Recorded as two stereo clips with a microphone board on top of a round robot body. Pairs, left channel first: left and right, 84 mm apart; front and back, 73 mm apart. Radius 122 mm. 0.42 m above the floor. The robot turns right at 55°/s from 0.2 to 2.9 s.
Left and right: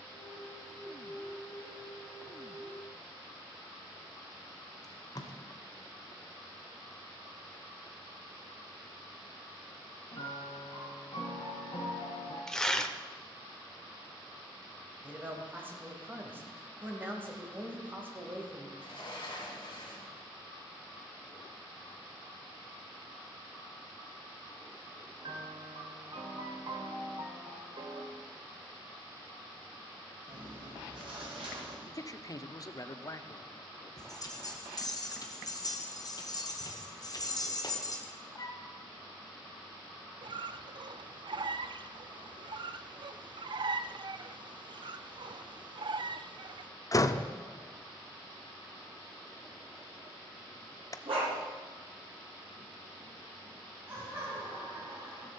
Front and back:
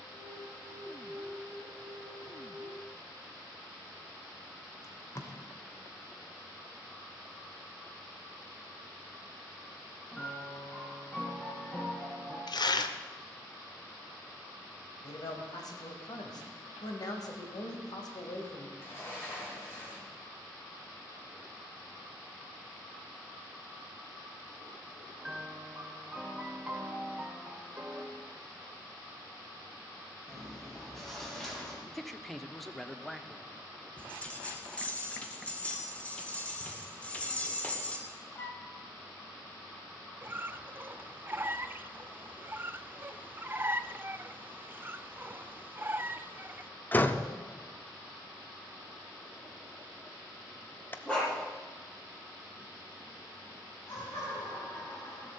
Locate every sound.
4.8 s tape being pulled: 50° left, 1.7 m
10.1 s a piano: 80° left, 6.5 m
12.5 s tearing paper: 10° left, 1.0 m
15.0 s a man speaking: 25° right, 2.5 m
18.8 s a sliding door: 55° left, 4 m
25.2 s a piano: 105° right, 2.0 m
30.3 s chewing: 85° right, 3.5 m
31.9 s a man speaking: 85° left, 1.0 m
34.0 s a bell: 70° left, 2 m
38.4 s a flute: 55° left, 1.2 m
40.2 s a squeak: 115° right, 0.5 m
46.9 s a door slam: 60° left, 0.9 m
51.0 s a dog barking: 75° right, 5.5 m
53.9 s laughter: 35° right, 4 m